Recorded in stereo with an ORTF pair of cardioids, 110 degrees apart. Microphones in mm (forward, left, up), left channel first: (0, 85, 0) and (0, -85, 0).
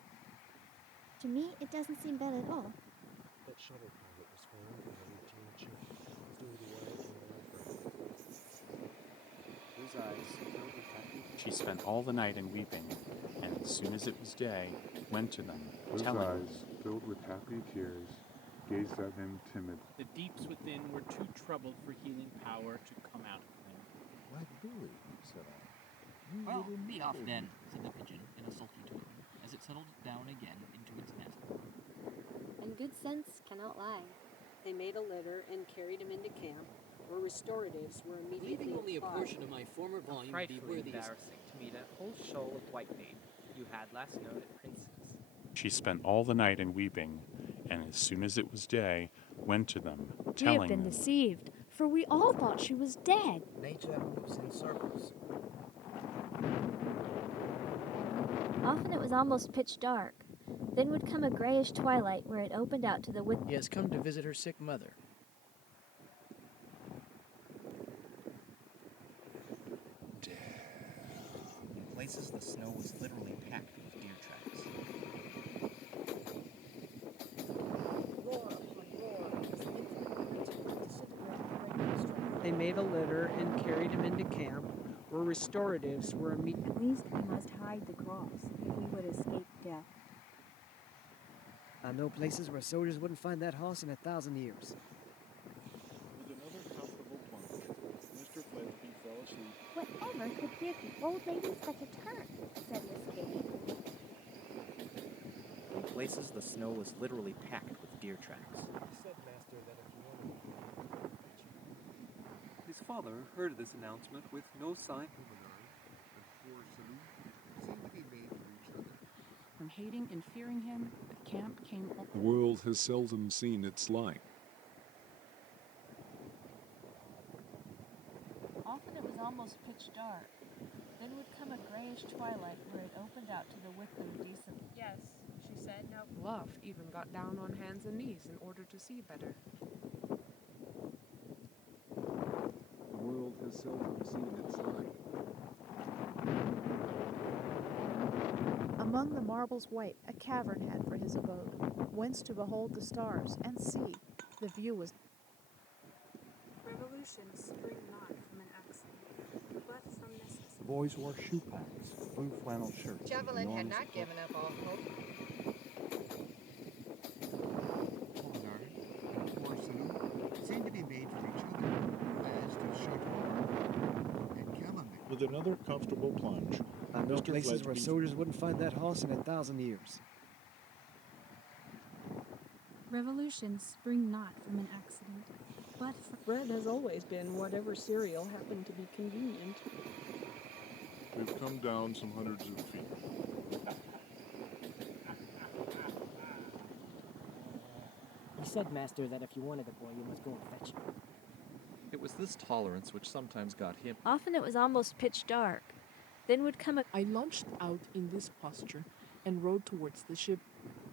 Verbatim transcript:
To me, it doesn't seem bad at all. That shuttle pilot was found in a routine check, stowed away in the library. His eyes currently happy. She spent all the night in weeping, and as soon as it was day, went to them, Those telling eyes, them, filled with happy tears, gazed at him timid. The deeps within were too troubled for healing power to come out of them. Why, Billy, said I. You well, be off then, said the pigeon in a sulky tone, as it settled down again into its nest. And good sense cannot lie. They made a litter and carried him into camp, where restoratives were immediately Leaving only applied. A portion of my former volume would be worthy. Embarrassing to meet a whole shoal of whitebait you had last known at Prince's. She spent all the night in weeping, and as soon as it was day, went to them, we telling them. We have been them, deceived, for we all thought she was dead. Nature moves in circles. Often it was almost pitch dark. Then would come a grayish twilight where it opened out to the width. He has come to visit her sick mother. In places, the snow was literally packed with deer tracks. They made a litter and carried him into camp, where restoratives were immediately. At least we must hide the cross if we would escape death. I know places where soldiers wouldn't find that house in a thousand years. With another comfortable plunge, Mister Fledgeby fell asleep. Whatever could give the old lady such a turn, said Miss Kitty. In places, the snow was literally packed with deer tracks. He said, Master, that if you wanted to... His father heard this announcement with no sign. And poor Salou seemed to be made for each other. From hating and fearing him, the camp came up. The world has seldom seen its like. Often it was almost pitch dark. Then would come a grayish twilight where it opened out to the width of a decent... Yes, she said. Now Bluff even got down on hands and knees in order to see better. The world has seldom seen its like. Among the marbles white, a cavern had for his abode, whence to behold the stars and see. The view was... Revolutions spring not from an accident, but from necessity. The boys wore shoe packs, blue flannel shirts. Javelin had not clothes. Given up all hope. Polgar and poor Salou seemed to be made for each other, as did Chateau and Calumet. With another comfortable plunge, I know places where soldiers wouldn't find that house in a thousand years. Revolutions spring not from an accident, but from... Bread has always been whatever cereal happened to be convenient. We've come down some hundreds of feet. He said, Master, that if you wanted a boy, you must go and fetch him. It was this tolerance which sometimes got him. Often it was almost pitch dark. Then would come a... I launched out in this posture and rowed towards the ship.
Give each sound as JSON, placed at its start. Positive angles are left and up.
{"t": 1.2, "sound": "a woman speaking", "azimuth_deg": -40}
{"t": 3.5, "sound": "a man speaking", "azimuth_deg": -35}
{"t": 9.8, "sound": "a man speaking", "azimuth_deg": -25}
{"t": 11.4, "sound": "a man speaking", "azimuth_deg": 25}
{"t": 15.9, "sound": "a man speaking", "azimuth_deg": 5}
{"t": 20.0, "sound": "a man speaking", "azimuth_deg": -70}
{"t": 24.3, "sound": "a man speaking", "azimuth_deg": 25}
{"t": 26.5, "sound": "a man speaking", "azimuth_deg": -50}
{"t": 32.6, "sound": "a woman speaking", "azimuth_deg": -30}
{"t": 34.6, "sound": "a woman speaking", "azimuth_deg": 35}
{"t": 38.4, "sound": "a man speaking", "azimuth_deg": -65}
{"t": 40.1, "sound": "a man speaking", "azimuth_deg": -10}
{"t": 45.6, "sound": "a man speaking", "azimuth_deg": 50}
{"t": 50.4, "sound": "a woman speaking", "azimuth_deg": 50}
{"t": 53.5, "sound": "a man speaking", "azimuth_deg": 60}
{"t": 58.6, "sound": "a woman speaking", "azimuth_deg": -25}
{"t": 63.5, "sound": "a man speaking", "azimuth_deg": 55}
{"t": 70.2, "sound": "whispering", "azimuth_deg": -55}
{"t": 71.8, "sound": "a man speaking", "azimuth_deg": -65}
{"t": 78.2, "sound": "a woman speaking", "azimuth_deg": -35}
{"t": 82.4, "sound": "a woman speaking", "azimuth_deg": 5}
{"t": 86.6, "sound": "a woman speaking", "azimuth_deg": 15}
{"t": 91.8, "sound": "a man speaking", "azimuth_deg": 65}
{"t": 96.2, "sound": "a man speaking", "azimuth_deg": -10}
{"t": 99.8, "sound": "a woman speaking", "azimuth_deg": 0}
{"t": 105.8, "sound": "a man speaking", "azimuth_deg": -10}
{"t": 108.8, "sound": "a man speaking", "azimuth_deg": -65}
{"t": 112.7, "sound": "a man speaking", "azimuth_deg": -10}
{"t": 115.2, "sound": "a man speaking", "azimuth_deg": -60}
{"t": 119.6, "sound": "a woman speaking", "azimuth_deg": -5}
{"t": 122.1, "sound": "a man speaking", "azimuth_deg": -55}
{"t": 128.7, "sound": "a woman speaking", "azimuth_deg": -25}
{"t": 134.7, "sound": "a woman speaking", "azimuth_deg": 65}
{"t": 136.2, "sound": "a woman speaking", "azimuth_deg": -5}
{"t": 142.9, "sound": "a man speaking", "azimuth_deg": 5}
{"t": 148.8, "sound": "a woman speaking", "azimuth_deg": -15}
{"t": 153.9, "sound": "a dropped coin", "azimuth_deg": -70}
{"t": 156.6, "sound": "a woman speaking", "azimuth_deg": 15}
{"t": 160.6, "sound": "a man speaking", "azimuth_deg": -15}
{"t": 163.1, "sound": "a woman speaking", "azimuth_deg": -60}
{"t": 168.2, "sound": "a man speaking", "azimuth_deg": -55}
{"t": 175.1, "sound": "a man speaking", "azimuth_deg": -40}
{"t": 176.9, "sound": "a man speaking", "azimuth_deg": -40}
{"t": 182.9, "sound": "a woman speaking", "azimuth_deg": -25}
{"t": 186.3, "sound": "a woman speaking", "azimuth_deg": 35}
{"t": 191.2, "sound": "a man speaking", "azimuth_deg": 35}
{"t": 193.7, "sound": "laughter", "azimuth_deg": -40}
{"t": 198.4, "sound": "a man speaking", "azimuth_deg": 30}
{"t": 201.9, "sound": "a man speaking", "azimuth_deg": -70}
{"t": 204.1, "sound": "a woman speaking", "azimuth_deg": 60}
{"t": 206.9, "sound": "a woman speaking", "azimuth_deg": -55}